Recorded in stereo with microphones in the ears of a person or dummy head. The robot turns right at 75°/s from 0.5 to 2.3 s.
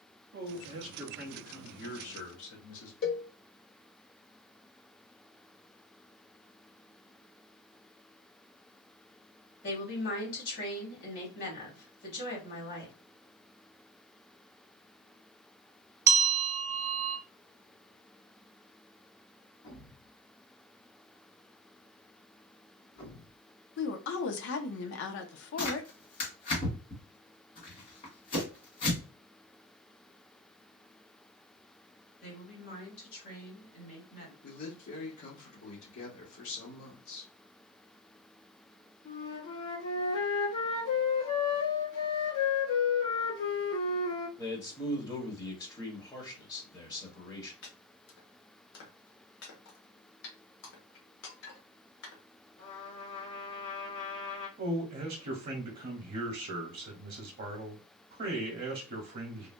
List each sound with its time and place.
0.3 s a man speaking: 60° right, 1.2 m; by 2.9 s 75° left, 1.2 m
3.0 s a cowbell: 55° left (ahead or behind), 1.5 m
9.6 s a woman speaking: 60° left (ahead or behind), 2.0 m
16.1 s a bell: 20° right (ahead or behind), 1.0 m
19.6 s a thud: 60° left (ahead or behind), 1.8 m
23.8 s a woman speaking: 70° left (ahead or behind), 0.7 m
25.6 s tearing paper: 35° left (ahead or behind), 1.6 m
32.2 s a woman speaking: 60° left (ahead or behind), 2 m
34.4 s a man speaking: 80° left, 1.7 m
39.0 s a flute: 65° left (ahead or behind), 1.7 m
44.4 s a man speaking: 15° left (ahead or behind), 1.0 m
47.6 s chopping: 75° left (ahead or behind), 1.1 m
52.6 s a trumpet: 75° left (ahead or behind), 1.2 m
54.6 s a man speaking: 40° right (ahead or behind), 0.7 m